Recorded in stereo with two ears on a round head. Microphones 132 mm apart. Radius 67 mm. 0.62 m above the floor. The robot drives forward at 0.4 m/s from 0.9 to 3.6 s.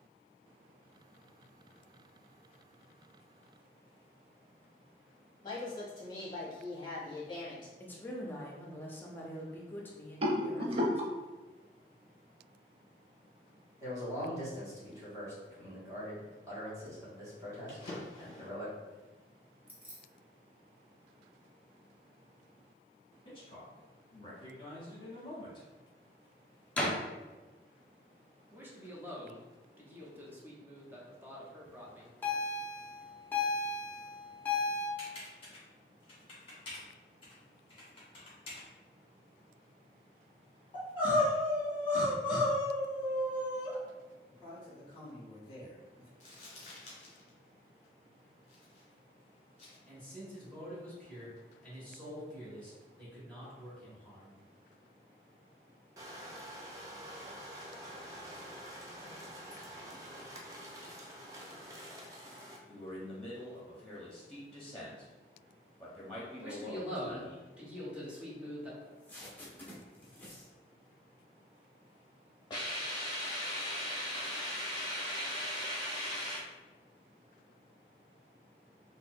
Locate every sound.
5.4 s a woman speaking: 30° left (ahead or behind), 1.2 m
7.8 s a woman speaking: 15° left (ahead or behind), 0.6 m
10.2 s a rattle: 40° right (ahead or behind), 0.5 m
13.8 s a man speaking: 25° right (ahead or behind), 1.6 m
17.7 s a drawer: 35° left (ahead or behind), 1.6 m
19.7 s keys jangling: 10° right (ahead or behind), 0.9 m
23.2 s a man speaking: 30° left (ahead or behind), 1.4 m
26.8 s a door slam: 10° left (ahead or behind), 0.6 m
28.5 s a man speaking: 15° right (ahead or behind), 0.7 m
31.6 s a bell: 15° left (ahead or behind), 0.7 m
35.0 s typing on a keyboard: 35° left (ahead or behind), 1.6 m
40.7 s crying: 35° left (ahead or behind), 1.8 m
44.3 s a man speaking: 35° left (ahead or behind), 1.8 m
46.2 s crumpling: 45° left (ahead or behind), 1.5 m
49.9 s a man speaking: 10° left (ahead or behind), 1.6 m
56.0 s crushing: 20° right (ahead or behind), 0.5 m
62.7 s a man speaking: 10° left (ahead or behind), 0.7 m
66.4 s a man speaking: 10° right (ahead or behind), 1.8 m
68.8 s tape being pulled: 10° left (ahead or behind), 0.9 m
72.5 s a hiss: 30° left (ahead or behind), 1.1 m